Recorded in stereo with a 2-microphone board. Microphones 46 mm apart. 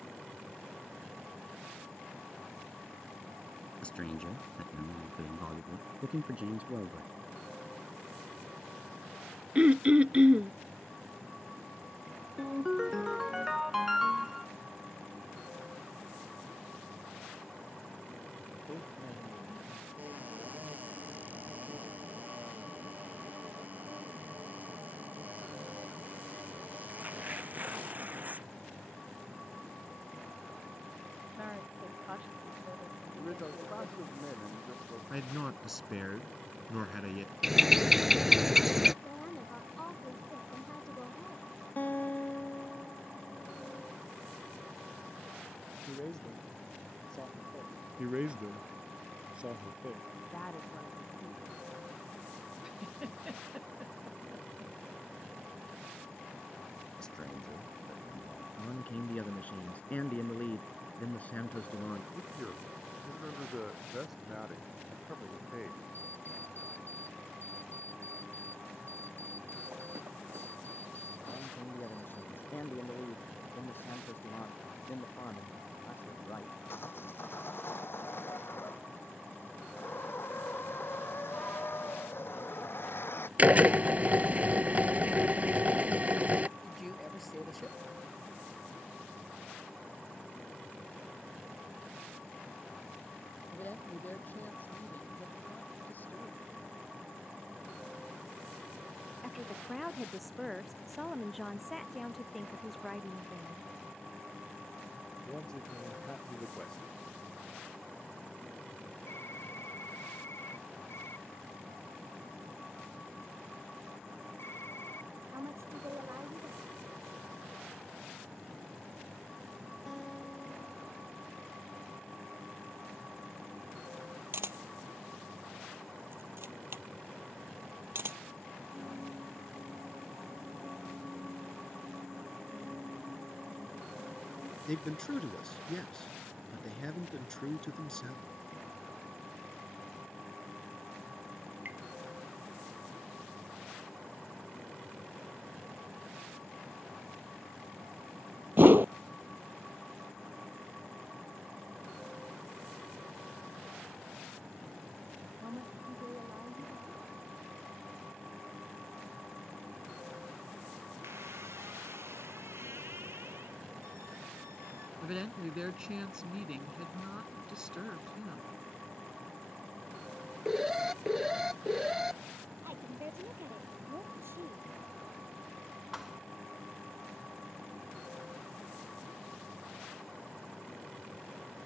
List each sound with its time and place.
3.8 s a man speaking: 30° left (ahead or behind); by 7.1 s 40° right (ahead or behind)
9.6 s throat clearing: 30° right (ahead or behind)
12.4 s a ringtone: 5° right (ahead or behind)
18.7 s a man speaking: 25° left (ahead or behind)
20.0 s a cupboard door: 45° right (ahead or behind)
26.9 s tearing paper: 40° right (ahead or behind)
31.4 s a woman speaking: 30° right (ahead or behind)
33.2 s a man speaking: 20° left (ahead or behind)
35.1 s a man speaking: 5° right (ahead or behind)
37.4 s a bird: 10° right (ahead or behind)
39.0 s a woman speaking: 10° left (ahead or behind)
41.8 s a guitar: 40° left (ahead or behind)
45.9 s a man speaking: 20° left (ahead or behind)
48.0 s a man speaking: 25° right (ahead or behind)
50.2 s a woman speaking: 10° left (ahead or behind)
52.6 s a giggle: 10° right (ahead or behind)
57.0 s a man speaking: 15° left (ahead or behind)
58.6 s a man speaking: 35° left (ahead or behind)
62.1 s a man speaking: 10° right (ahead or behind)
65.9 s an alarm clock: 80° right
71.2 s a man speaking: 55° left (ahead or behind)
76.7 s sawing: 60° left (ahead or behind)
83.4 s a drill: 35° right (ahead or behind)
86.6 s a man speaking: centre (ahead or behind)
93.5 s a woman speaking: 40° left (ahead or behind)
99.2 s a woman speaking: centre (ahead or behind)
105.2 s a man speaking: 20° left (ahead or behind)
109.1 s typing on a keyboard: 80° left
115.2 s a woman speaking: 80° right
119.9 s a guitar: centre (ahead or behind)
124.3 s a camera shutter: 70° right (ahead or behind)
128.7 s a piano: 10° right (ahead or behind)
134.7 s a man speaking: 15° left (ahead or behind)
141.7 s tapping: 40° right (ahead or behind)
148.6 s a whoosh: 50° right (ahead or behind)
155.2 s a woman speaking: 45° right (ahead or behind)
161.0 s a squeak: 75° right (ahead or behind)
165.0 s a woman speaking: 20° right (ahead or behind)
170.4 s an alarm: 10° right (ahead or behind)
172.6 s a woman speaking: 65° right (ahead or behind)
175.9 s a thud: 5° right (ahead or behind)